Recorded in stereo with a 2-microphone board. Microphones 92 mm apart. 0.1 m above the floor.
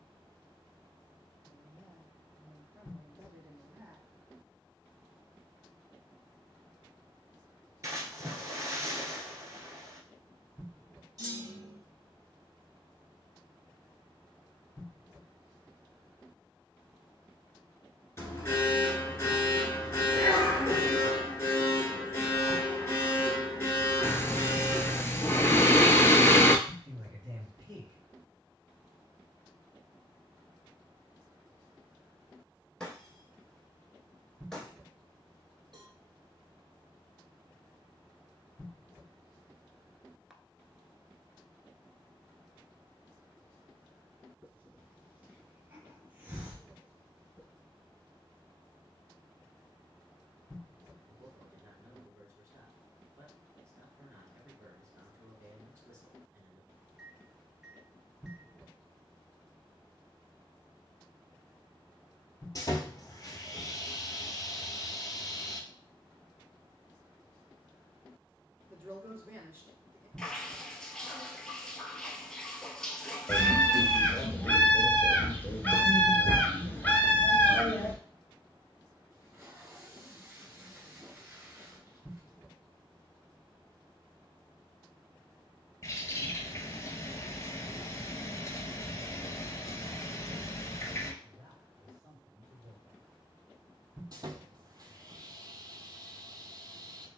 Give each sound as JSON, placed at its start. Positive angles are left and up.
{"t": 1.4, "sound": "a woman speaking", "side_deg": -25, "distance_m": 1.3}
{"t": 7.8, "sound": "a splash", "side_deg": -35, "distance_m": 1.3}
{"t": 11.2, "sound": "a clunk", "side_deg": -45, "distance_m": 2.5}
{"t": 18.2, "sound": "an alarm", "side_deg": 30, "distance_m": 1.5}
{"t": 24.0, "sound": "breathing", "side_deg": 25, "distance_m": 0.6}
{"t": 26.7, "sound": "a man speaking", "side_deg": -50, "distance_m": 3.0}
{"t": 32.8, "sound": "breaking glass", "side_deg": 5, "distance_m": 2.5}
{"t": 35.7, "sound": "a cowbell", "side_deg": -55, "distance_m": 2.0}
{"t": 40.3, "sound": "a camera shutter", "side_deg": -5, "distance_m": 0.5}
{"t": 44.4, "sound": "a hiss", "side_deg": -20, "distance_m": 2.0}
{"t": 51.1, "sound": "a man speaking", "side_deg": -30, "distance_m": 1.9}
{"t": 57.0, "sound": "a microwave", "side_deg": -5, "distance_m": 1.0}
{"t": 62.5, "sound": "sawing", "side_deg": 40, "distance_m": 1.1}
{"t": 68.7, "sound": "a woman speaking", "side_deg": -25, "distance_m": 1.5}
{"t": 70.2, "sound": "dripping", "side_deg": 5, "distance_m": 0.7}
{"t": 73.3, "sound": "a scream", "side_deg": 20, "distance_m": 1.1}
{"t": 79.1, "sound": "tape being pulled", "side_deg": -25, "distance_m": 1.9}
{"t": 85.8, "sound": "a bird", "side_deg": 35, "distance_m": 0.7}
{"t": 91.2, "sound": "a man speaking", "side_deg": -50, "distance_m": 3.0}
{"t": 94.1, "sound": "sawing", "side_deg": -45, "distance_m": 0.6}